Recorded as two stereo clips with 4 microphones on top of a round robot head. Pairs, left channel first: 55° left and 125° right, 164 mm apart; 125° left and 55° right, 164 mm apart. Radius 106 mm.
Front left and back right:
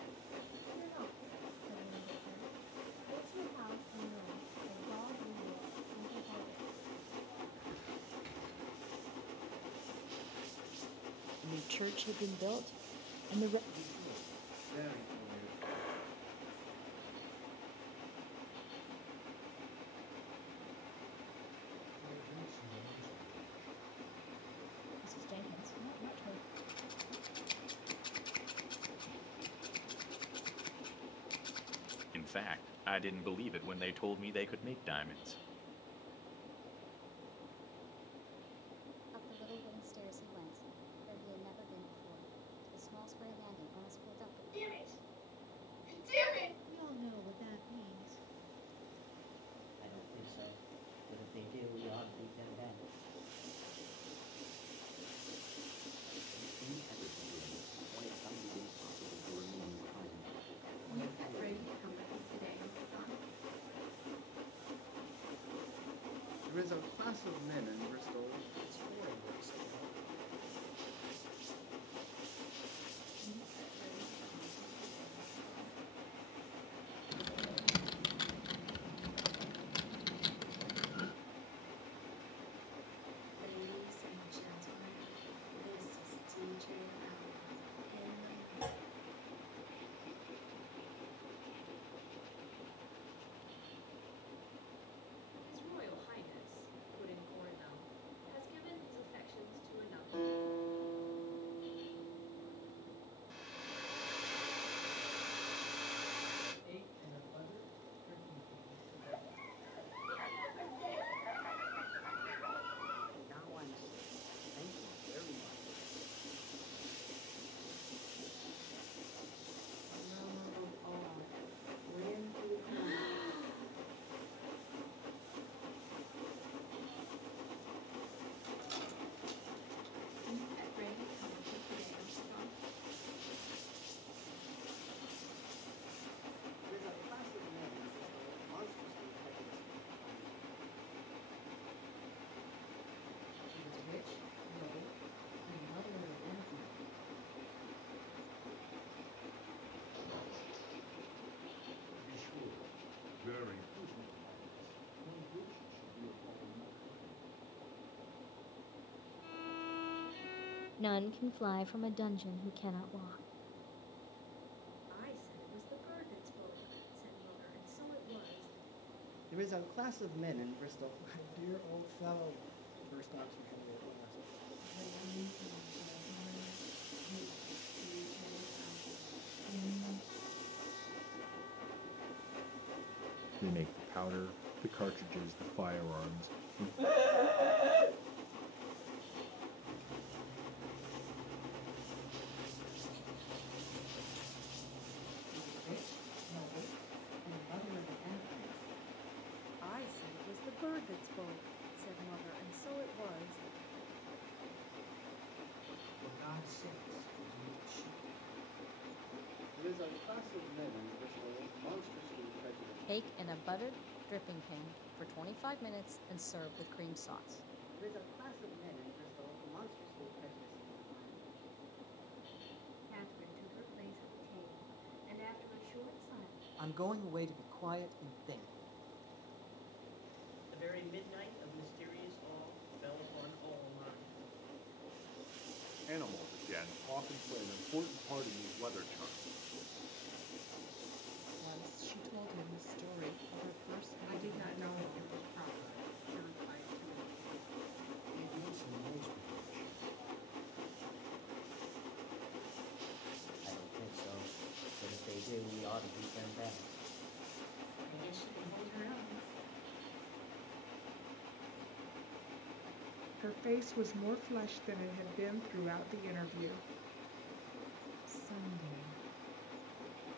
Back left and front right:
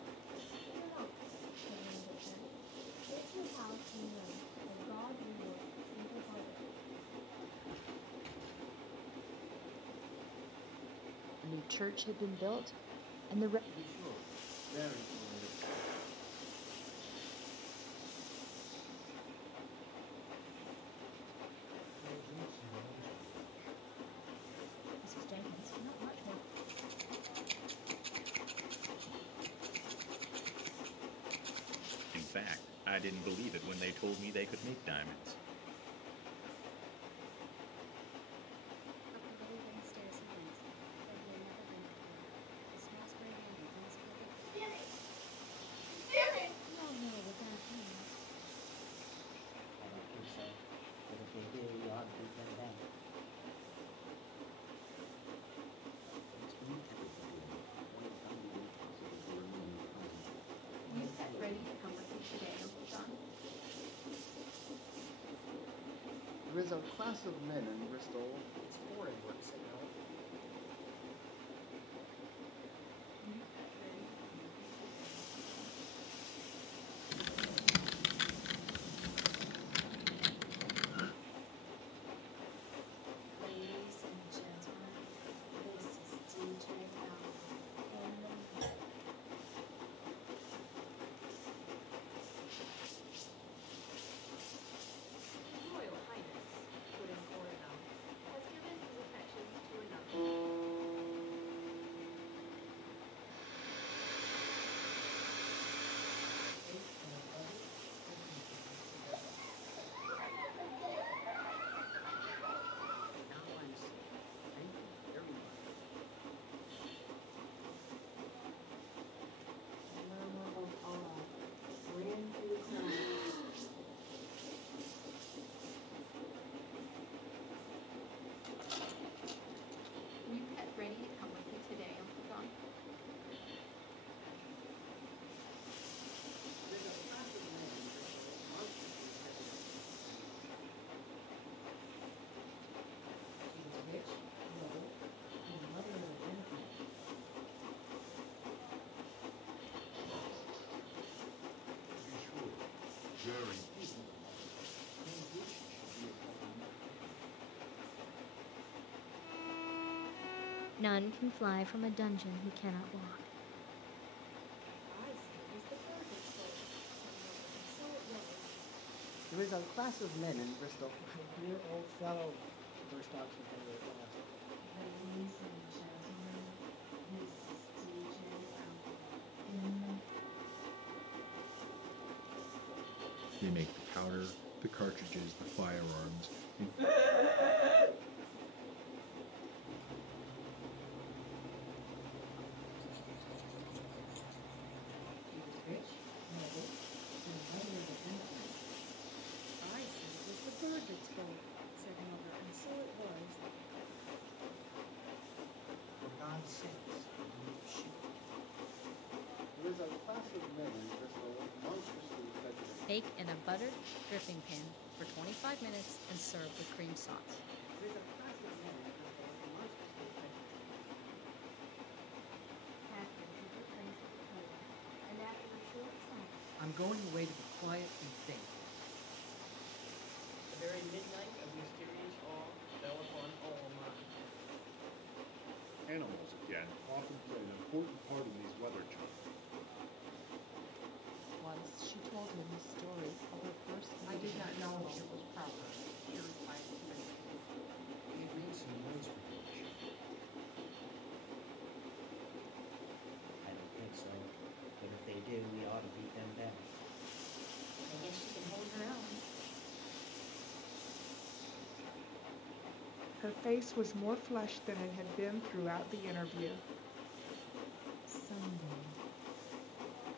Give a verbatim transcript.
A new church had been built, and the re- Missus Jenkins, not much more. In fact, I didn't believe it when they told me they could make diamonds. There is a class of men in Bristol. It's foreign works about. Ladies and gentlemen, this is D J Alvin in the mix. None can fly from a dungeon who cannot walk. I say it is the perfect soul, so young. There is a class of men in Bristol. Dear old fellow, those dogs are very fast. Ladies and gentlemen, this is D J Alvin. They make the powder, the cartridges, the firearms. I said it was the bird that spoke, said Mother, and so it was. For God's sakes, do not shoot. There is a class of men in Bristol monstrously prejudiced. Bake in a buttered dripping pan for twenty-five minutes and serve with cream sauce. There is a class of men in Bristol monstrously prejudiced. After the two friends at the table, and after a short silence, I'm going away to be quiet and think. The very midnight of mysterious awe fell upon all minds. Animals again often play an important part in these weather charts. Once she told him the story of her first meeting. I did not know if it was proper, she replied timidly. I had made some noise before the show. I don't think so, but if they do, we ought to beat them back. I guess she can hold her own. Her face was more flushed than it had been throughout the interview. Sunday.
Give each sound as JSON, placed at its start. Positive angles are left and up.
{"t": 0.7, "sound": "a woman speaking", "azimuth_deg": -165, "distance_m": 5.0}
{"t": 7.4, "sound": "crumpling", "azimuth_deg": -110, "distance_m": 5.0}
{"t": 11.4, "sound": "a woman speaking", "azimuth_deg": -105, "distance_m": 0.7}
{"t": 13.7, "sound": "a man speaking", "azimuth_deg": -130, "distance_m": 1.9}
{"t": 15.6, "sound": "a gunshot", "azimuth_deg": -20, "distance_m": 7.5}
{"t": 22.0, "sound": "a man speaking", "azimuth_deg": -135, "distance_m": 5.0}
{"t": 25.0, "sound": "a woman speaking", "azimuth_deg": 105, "distance_m": 1.5}
{"t": 26.6, "sound": "scissors", "azimuth_deg": -5, "distance_m": 0.8}
{"t": 32.1, "sound": "a man speaking", "azimuth_deg": -30, "distance_m": 0.8}
{"t": 39.1, "sound": "a woman speaking", "azimuth_deg": -55, "distance_m": 1.1}
{"t": 44.5, "sound": "a shout", "azimuth_deg": 25, "distance_m": 8.0}
{"t": 46.7, "sound": "a woman speaking", "azimuth_deg": -175, "distance_m": 0.9}
{"t": 49.8, "sound": "a man speaking", "azimuth_deg": -165, "distance_m": 1.8}
{"t": 56.4, "sound": "a man speaking", "azimuth_deg": 150, "distance_m": 2.5}
{"t": 60.9, "sound": "a woman speaking", "azimuth_deg": -140, "distance_m": 4.0}
{"t": 66.5, "sound": "a man speaking", "azimuth_deg": -120, "distance_m": 1.2}
{"t": 68.6, "sound": "a man speaking", "azimuth_deg": -155, "distance_m": 2.5}
{"t": 73.2, "sound": "a woman speaking", "azimuth_deg": -10, "distance_m": 8.0}
{"t": 77.1, "sound": "typing on a keyboard", "azimuth_deg": 120, "distance_m": 0.8}
{"t": 83.3, "sound": "a woman speaking", "azimuth_deg": -125, "distance_m": 4.0}
{"t": 88.6, "sound": "a clunk", "azimuth_deg": -45, "distance_m": 2.5}
{"t": 95.4, "sound": "a woman speaking", "azimuth_deg": 40, "distance_m": 3.5}
{"t": 100.1, "sound": "a guitar", "azimuth_deg": -10, "distance_m": 5.5}
{"t": 103.3, "sound": "a hair dryer", "azimuth_deg": -35, "distance_m": 3.0}
{"t": 106.6, "sound": "a woman speaking", "azimuth_deg": 20, "distance_m": 6.5}
{"t": 108.9, "sound": "a giggle", "azimuth_deg": -10, "distance_m": 0.7}
{"t": 113.2, "sound": "a man speaking", "azimuth_deg": 140, "distance_m": 1.3}
{"t": 119.9, "sound": "a woman speaking", "azimuth_deg": -145, "distance_m": 4.0}
{"t": 122.7, "sound": "a gasp", "azimuth_deg": -20, "distance_m": 8.5}
{"t": 128.4, "sound": "a rattle", "azimuth_deg": -115, "distance_m": 5.0}
{"t": 130.2, "sound": "a woman speaking", "azimuth_deg": -140, "distance_m": 4.5}
{"t": 136.6, "sound": "a man speaking", "azimuth_deg": -55, "distance_m": 4.5}
{"t": 143.5, "sound": "a woman speaking", "azimuth_deg": 0, "distance_m": 4.0}
{"t": 149.6, "sound": "a squeak", "azimuth_deg": 10, "distance_m": 9.5}
{"t": 152.0, "sound": "a man speaking", "azimuth_deg": -135, "distance_m": 4.5}
{"t": 153.7, "sound": "a man speaking", "azimuth_deg": 180, "distance_m": 5.5}
{"t": 159.2, "sound": "a violin", "azimuth_deg": 55, "distance_m": 1.8}
{"t": 160.8, "sound": "a woman speaking", "azimuth_deg": 115, "distance_m": 0.6}
{"t": 164.9, "sound": "a woman speaking", "azimuth_deg": -110, "distance_m": 2.5}
{"t": 169.3, "sound": "a man speaking", "azimuth_deg": -170, "distance_m": 1.0}
{"t": 171.0, "sound": "a man speaking", "azimuth_deg": 35, "distance_m": 1.3}
{"t": 174.6, "sound": "a woman speaking", "azimuth_deg": 20, "distance_m": 7.5}
{"t": 180.1, "sound": "a trumpet", "azimuth_deg": 5, "distance_m": 1.4}
{"t": 183.4, "sound": "a man speaking", "azimuth_deg": -50, "distance_m": 0.6}
{"t": 186.8, "sound": "a scream", "azimuth_deg": -60, "distance_m": 1.4}
{"t": 189.6, "sound": "cutlery clinking", "azimuth_deg": -160, "distance_m": 3.5}
{"t": 195.2, "sound": "a woman speaking", "azimuth_deg": -20, "distance_m": 6.5}
{"t": 199.6, "sound": "a woman speaking", "azimuth_deg": -25, "distance_m": 1.3}
{"t": 206.0, "sound": "a man speaking", "azimuth_deg": -140, "distance_m": 6.5}
{"t": 209.6, "sound": "a man speaking", "azimuth_deg": -175, "distance_m": 5.5}
{"t": 212.9, "sound": "a woman speaking", "azimuth_deg": 125, "distance_m": 0.6}
{"t": 217.8, "sound": "a man speaking", "azimuth_deg": 150, "distance_m": 2.0}
{"t": 222.9, "sound": "a woman speaking", "azimuth_deg": -150, "distance_m": 5.5}
{"t": 226.6, "sound": "a man speaking", "azimuth_deg": -60, "distance_m": 1.0}
{"t": 230.5, "sound": "a man speaking", "azimuth_deg": 35, "distance_m": 3.0}
{"t": 235.9, "sound": "a man speaking", "azimuth_deg": -50, "distance_m": 1.2}
{"t": 241.4, "sound": "a woman speaking", "azimuth_deg": -115, "distance_m": 0.9}
{"t": 244.1, "sound": "a woman speaking", "azimuth_deg": -135, "distance_m": 5.5}
{"t": 248.1, "sound": "a man speaking", "azimuth_deg": -85, "distance_m": 3.0}
{"t": 253.4, "sound": "a man speaking", "azimuth_deg": -20, "distance_m": 2.5}
{"t": 257.8, "sound": "a woman speaking", "azimuth_deg": 30, "distance_m": 2.5}
{"t": 263.2, "sound": "a woman speaking", "azimuth_deg": -145, "distance_m": 1.3}
{"t": 268.1, "sound": "a woman speaking", "azimuth_deg": -175, "distance_m": 0.7}